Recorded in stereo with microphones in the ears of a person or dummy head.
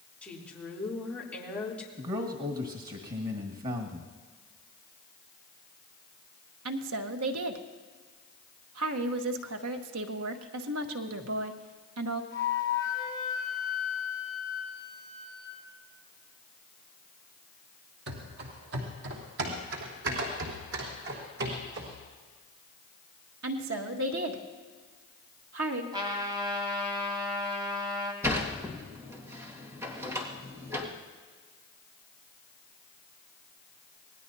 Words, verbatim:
She drew her arrow to... The girl's older sister came in and found them. And so they did. Harry was as clever at stable work as a much older boy, and all... And so they did. Harry...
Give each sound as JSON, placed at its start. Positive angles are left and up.
{"t": 0.2, "sound": "a woman speaking", "side_deg": 5, "distance_m": 3.0}
{"t": 2.0, "sound": "a man speaking", "side_deg": -50, "distance_m": 1.7}
{"t": 6.7, "sound": "a woman speaking", "side_deg": -85, "distance_m": 1.3}
{"t": 12.3, "sound": "a flute", "side_deg": 20, "distance_m": 5.5}
{"t": 18.1, "sound": "running footsteps", "side_deg": -60, "distance_m": 2.5}
{"t": 23.4, "sound": "a woman speaking", "side_deg": -70, "distance_m": 1.9}
{"t": 25.9, "sound": "a trumpet", "side_deg": -25, "distance_m": 3.5}
{"t": 28.2, "sound": "a sliding door", "side_deg": -15, "distance_m": 2.0}